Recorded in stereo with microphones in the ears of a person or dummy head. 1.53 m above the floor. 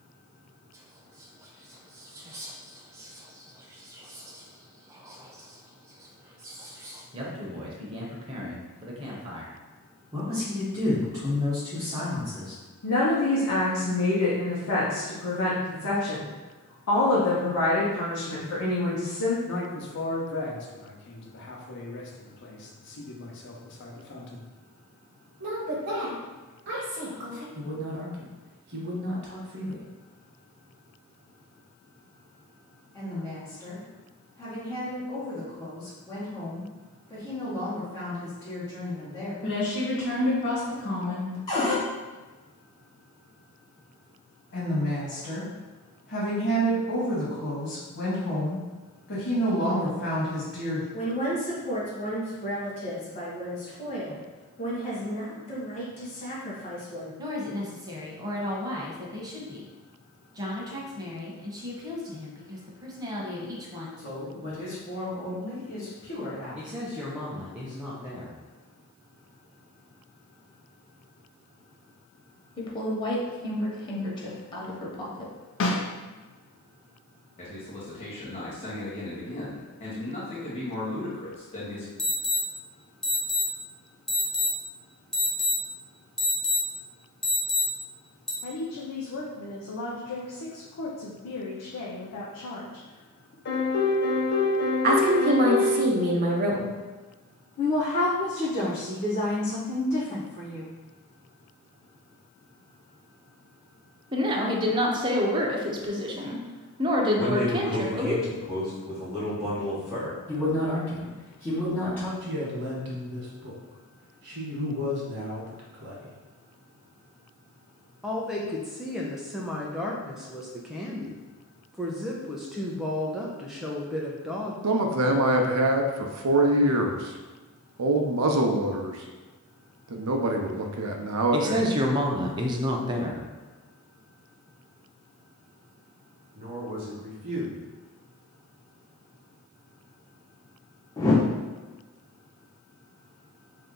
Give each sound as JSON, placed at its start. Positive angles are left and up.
{"t": 0.7, "sound": "whispering", "side_deg": -15, "distance_m": 0.5}
{"t": 7.1, "sound": "a man speaking", "side_deg": -30, "distance_m": 0.8}
{"t": 10.1, "sound": "a man speaking", "side_deg": -20, "distance_m": 1.1}
{"t": 12.8, "sound": "a woman speaking", "side_deg": 75, "distance_m": 0.9}
{"t": 19.5, "sound": "a man speaking", "side_deg": 60, "distance_m": 0.9}
{"t": 25.4, "sound": "a woman speaking", "side_deg": -55, "distance_m": 1.0}
{"t": 27.6, "sound": "a man speaking", "side_deg": -55, "distance_m": 1.1}
{"t": 32.9, "sound": "a woman speaking", "side_deg": 10, "distance_m": 1.7}
{"t": 39.4, "sound": "a woman speaking", "side_deg": 55, "distance_m": 1.8}
{"t": 41.5, "sound": "a cupboard door", "side_deg": 20, "distance_m": 1.2}
{"t": 44.5, "sound": "a woman speaking", "side_deg": 60, "distance_m": 1.9}
{"t": 50.9, "sound": "a woman speaking", "side_deg": 35, "distance_m": 1.4}
{"t": 57.2, "sound": "a woman speaking", "side_deg": -20, "distance_m": 1.0}
{"t": 64.0, "sound": "a man speaking", "side_deg": 45, "distance_m": 1.7}
{"t": 66.5, "sound": "a man speaking", "side_deg": -10, "distance_m": 0.6}
{"t": 72.6, "sound": "a woman speaking", "side_deg": 25, "distance_m": 1.1}
{"t": 75.6, "sound": "a snare drum", "side_deg": 65, "distance_m": 0.7}
{"t": 77.4, "sound": "a man speaking", "side_deg": 30, "distance_m": 1.5}
{"t": 82.0, "sound": "an alarm", "side_deg": 0, "distance_m": 0.5}
{"t": 88.4, "sound": "a woman speaking", "side_deg": 65, "distance_m": 0.7}
{"t": 93.5, "sound": "a piano", "side_deg": 55, "distance_m": 0.9}
{"t": 94.8, "sound": "a woman speaking", "side_deg": -45, "distance_m": 0.7}
{"t": 97.6, "sound": "a woman speaking", "side_deg": 55, "distance_m": 1.5}
{"t": 104.1, "sound": "a woman speaking", "side_deg": -25, "distance_m": 0.6}
{"t": 107.2, "sound": "a man speaking", "side_deg": -5, "distance_m": 2.0}
{"t": 110.3, "sound": "a man speaking", "side_deg": 5, "distance_m": 1.7}
{"t": 112.2, "sound": "a man speaking", "side_deg": -60, "distance_m": 1.2}
{"t": 118.0, "sound": "a woman speaking", "side_deg": 0, "distance_m": 0.6}
{"t": 124.6, "sound": "a man speaking", "side_deg": -85, "distance_m": 0.6}
{"t": 131.3, "sound": "a man speaking", "side_deg": -25, "distance_m": 0.5}
{"t": 136.3, "sound": "a man speaking", "side_deg": -40, "distance_m": 0.9}
{"t": 141.0, "sound": "a whoosh", "side_deg": 15, "distance_m": 0.5}